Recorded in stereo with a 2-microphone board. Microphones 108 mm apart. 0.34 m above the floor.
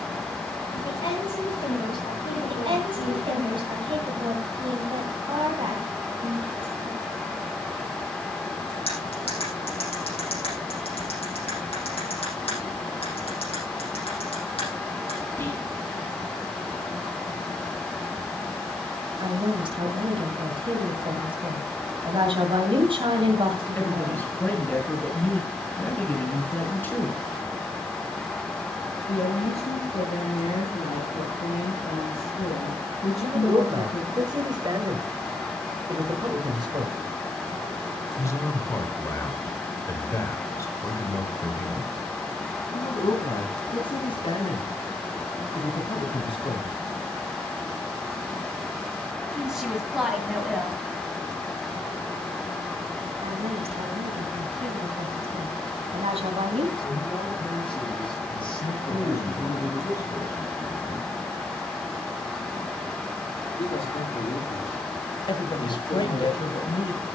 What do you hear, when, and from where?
0.7 s a woman speaking: 50° left (ahead or behind), 8.5 m
2.4 s a woman speaking: 50° right (ahead or behind), 2.5 m
8.9 s cutlery clinking: 60° left (ahead or behind), 8 m
15.4 s whispering: 20° left (ahead or behind), 4 m
19.2 s a woman speaking: 50° right (ahead or behind), 2.5 m
23.8 s a man speaking: 15° left (ahead or behind), 4.5 m
29.1 s a woman speaking: 75° left (ahead or behind), 5.5 m
33.2 s a man speaking: 40° right (ahead or behind), 1.4 m
38.2 s a man speaking: 25° left (ahead or behind), 1.5 m
42.7 s a man speaking: 55° left (ahead or behind), 2 m
49.4 s a woman speaking: 5° right (ahead or behind), 2 m
53.2 s a woman speaking: 65° right (ahead or behind), 2.5 m
56.8 s a man speaking: 50° left (ahead or behind), 9.5 m
58.9 s a man speaking: 30° left (ahead or behind), 2 m
63.6 s a man speaking: 65° left (ahead or behind), 8.5 m
65.3 s a man speaking: 45° left (ahead or behind), 1.8 m